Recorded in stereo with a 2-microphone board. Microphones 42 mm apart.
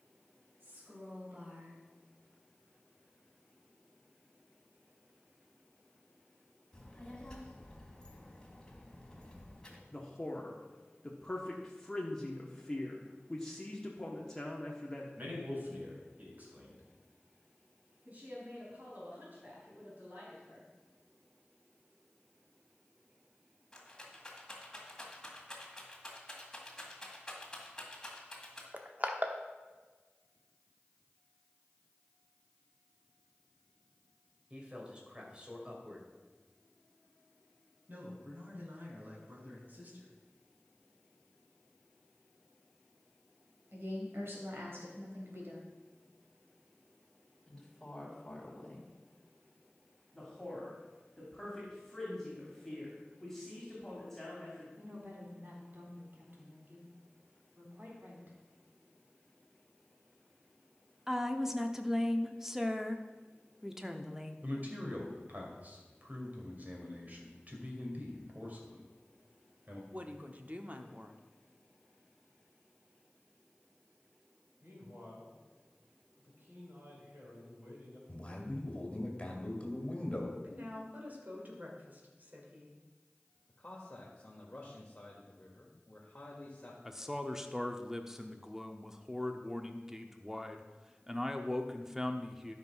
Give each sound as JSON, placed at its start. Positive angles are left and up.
{"t": 0.6, "sound": "a woman speaking", "side_deg": -45, "distance_m": 4.5}
{"t": 6.7, "sound": "a child speaking", "side_deg": 20, "distance_m": 2.5}
{"t": 9.9, "sound": "a man speaking", "side_deg": 15, "distance_m": 1.2}
{"t": 15.2, "sound": "a man speaking", "side_deg": -45, "distance_m": 4.0}
{"t": 18.1, "sound": "a woman speaking", "side_deg": -40, "distance_m": 4.0}
{"t": 23.7, "sound": "a rattle", "side_deg": 15, "distance_m": 1.9}
{"t": 28.7, "sound": "crushing", "side_deg": -40, "distance_m": 0.9}
{"t": 34.5, "sound": "a man speaking", "side_deg": -25, "distance_m": 2.5}
{"t": 37.9, "sound": "a man speaking", "side_deg": -45, "distance_m": 4.5}
{"t": 43.7, "sound": "a woman speaking", "side_deg": -70, "distance_m": 3.0}
{"t": 47.5, "sound": "a woman speaking", "side_deg": 10, "distance_m": 2.5}
{"t": 50.1, "sound": "a man speaking", "side_deg": 5, "distance_m": 3.0}
{"t": 54.8, "sound": "a woman speaking", "side_deg": -50, "distance_m": 4.0}
{"t": 61.1, "sound": "a woman speaking", "side_deg": -10, "distance_m": 0.8}
{"t": 64.4, "sound": "a man speaking", "side_deg": -40, "distance_m": 2.5}
{"t": 69.9, "sound": "a woman speaking", "side_deg": -35, "distance_m": 0.9}
{"t": 74.6, "sound": "a man speaking", "side_deg": -55, "distance_m": 4.0}
{"t": 78.1, "sound": "a man speaking", "side_deg": 25, "distance_m": 2.5}
{"t": 80.4, "sound": "a woman speaking", "side_deg": -45, "distance_m": 2.5}
{"t": 83.5, "sound": "a man speaking", "side_deg": 35, "distance_m": 1.6}
{"t": 86.8, "sound": "a man speaking", "side_deg": -10, "distance_m": 0.8}